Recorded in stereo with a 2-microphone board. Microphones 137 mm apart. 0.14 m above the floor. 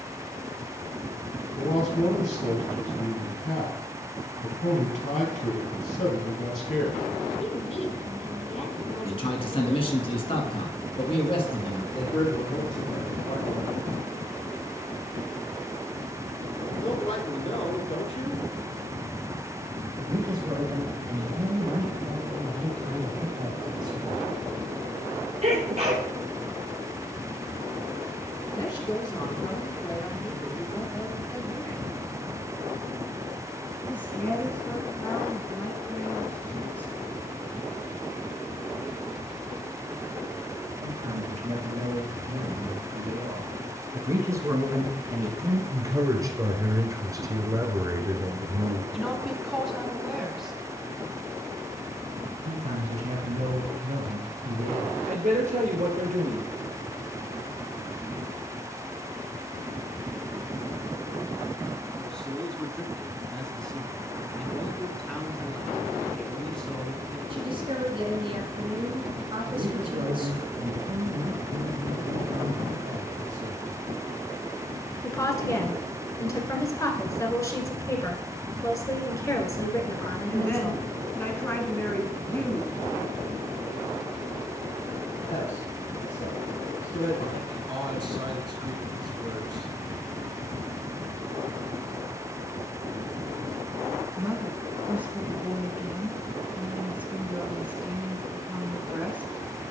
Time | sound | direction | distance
1.6 | a man speaking | 60° left (ahead or behind) | 3.5 m
7.4 | a woman speaking | 50° left (ahead or behind) | 1.5 m
9.0 | a man speaking | 40° left (ahead or behind) | 1.7 m
11.9 | a man speaking | 45° left (ahead or behind) | 2 m
16.8 | a man speaking | 50° left (ahead or behind) | 2 m
20.0 | a man speaking | 30° right (ahead or behind) | 2 m
25.4 | a sneeze | 50° right (ahead or behind) | 3 m
28.5 | a woman speaking | 30° left (ahead or behind) | 1.7 m
33.9 | a woman speaking | 10° left (ahead or behind) | 1.1 m
40.8 | a man speaking | 50° right (ahead or behind) | 2.5 m
43.9 | a man speaking | 20° right (ahead or behind) | 1.2 m
45.7 | a man speaking | 25° right (ahead or behind) | 1.4 m
48.9 | a woman speaking | 5° right (ahead or behind) | 1.3 m
52.5 | a man speaking | 55° right (ahead or behind) | 2.5 m
55.1 | a man speaking | 60° right (ahead or behind) | 2.5 m
62.0 | a man speaking | 5° left (ahead or behind) | 1.3 m
67.3 | a woman speaking | 40° right (ahead or behind) | 1.8 m
69.4 | a man speaking | 55° right (ahead or behind) | 3.5 m
75.0 | a woman speaking | 25° left (ahead or behind) | 1.5 m
80.3 | a woman speaking | 15° left (ahead or behind) | 1.5 m
85.2 | a man speaking | 65° left (ahead or behind) | 4.5 m
87.5 | a man speaking | 35° right (ahead or behind) | 1.5 m
94.2 | a woman speaking | 10° right (ahead or behind) | 1.1 m